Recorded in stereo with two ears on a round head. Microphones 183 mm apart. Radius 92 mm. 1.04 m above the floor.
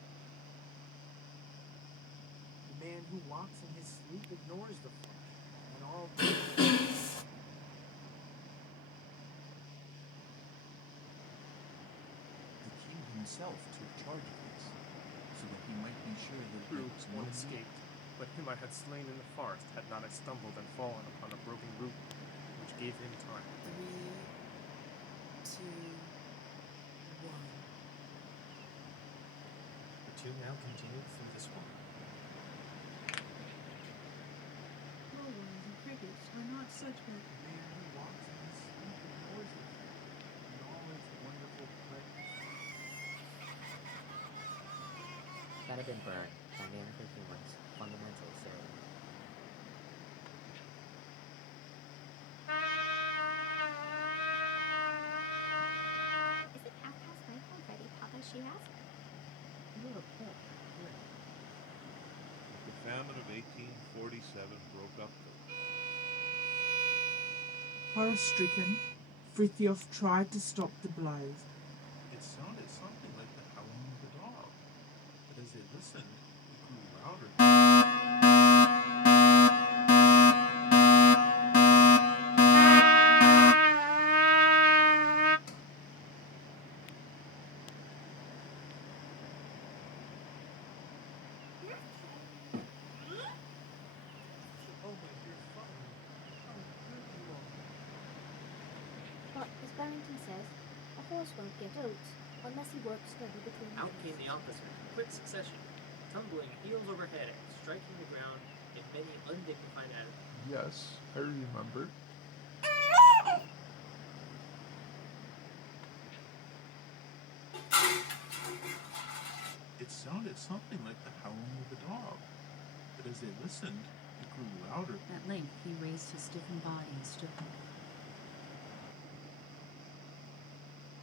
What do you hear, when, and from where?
2.7 s a man speaking: 15° right (ahead or behind), 0.9 m
6.2 s throat clearing: 25° left (ahead or behind), 1.4 m
12.6 s a man speaking: 20° right (ahead or behind), 0.7 m
16.7 s a man speaking: 15° left (ahead or behind), 0.5 m
23.6 s a woman speaking: 20° right (ahead or behind), 0.9 m
30.1 s a man speaking: 15° left (ahead or behind), 1.5 m
33.1 s a pop: 75° left (ahead or behind), 0.6 m
35.1 s a woman speaking: 60° left (ahead or behind), 1.5 m
37.3 s a man speaking: 15° right (ahead or behind), 1.1 m
42.1 s crying: 40° right (ahead or behind), 0.7 m
45.7 s a man speaking: 20° right (ahead or behind), 0.5 m
52.5 s a trumpet: 45° left (ahead or behind), 1.5 m
56.5 s a woman speaking: 40° left (ahead or behind), 0.8 m
59.8 s a man speaking: 10° right (ahead or behind), 1.3 m
62.5 s a man speaking: 35° right (ahead or behind), 0.5 m
65.5 s a violin: 35° right (ahead or behind), 1.0 m
68.0 s a woman speaking: 15° right (ahead or behind), 1.1 m
72.1 s a man speaking: 15° left (ahead or behind), 1.4 m
77.4 s a fire alarm: 45° left (ahead or behind), 1.8 m
82.5 s a trumpet: 40° right (ahead or behind), 0.6 m
85.5 s a sliding door: 40° left (ahead or behind), 1.0 m
91.6 s a child speaking: 35° right (ahead or behind), 0.7 m
94.8 s a man speaking: 10° left (ahead or behind), 1.4 m
99.3 s a woman speaking: 10° left (ahead or behind), 1.1 m
103.8 s a man speaking: 75° right (ahead or behind), 0.7 m
110.3 s a man speaking: 20° left (ahead or behind), 0.6 m
112.6 s a baby crying: 25° right (ahead or behind), 1.0 m
117.5 s dishes clattering: 65° left (ahead or behind), 1.4 m
119.8 s a man speaking: centre (ahead or behind), 1.2 m
125.1 s a woman speaking: 60° left (ahead or behind), 1.3 m
127.4 s a snare drum: centre (ahead or behind), 1.2 m